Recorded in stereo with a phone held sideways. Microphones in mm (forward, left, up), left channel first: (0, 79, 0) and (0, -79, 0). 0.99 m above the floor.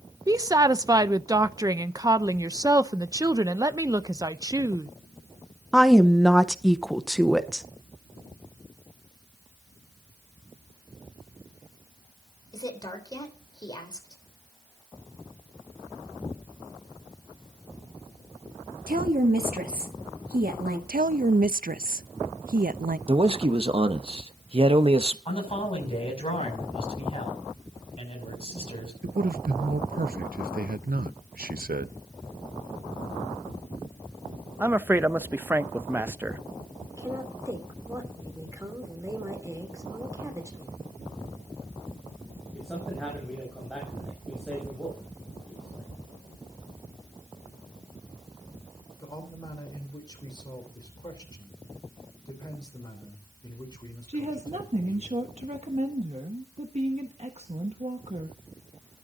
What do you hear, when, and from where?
0.3 s a woman speaking: 20° right (ahead or behind), 0.5 m
5.7 s a woman speaking: centre (ahead or behind), 0.7 m
12.5 s a woman speaking: 25° left (ahead or behind), 3.5 m
18.9 s a woman speaking: 70° right (ahead or behind), 1.7 m
20.9 s a woman speaking: 65° right (ahead or behind), 0.6 m
23.1 s a man speaking: 40° right (ahead or behind), 0.9 m
25.3 s a man speaking: 40° left (ahead or behind), 6.5 m
29.0 s a man speaking: 70° right (ahead or behind), 0.5 m
34.6 s a man speaking: 15° right (ahead or behind), 0.5 m
37.0 s a woman speaking: 20° right (ahead or behind), 3 m
42.5 s a man speaking: centre (ahead or behind), 7 m
49.0 s a man speaking: 30° left (ahead or behind), 3 m
54.1 s a woman speaking: 45° right (ahead or behind), 1.3 m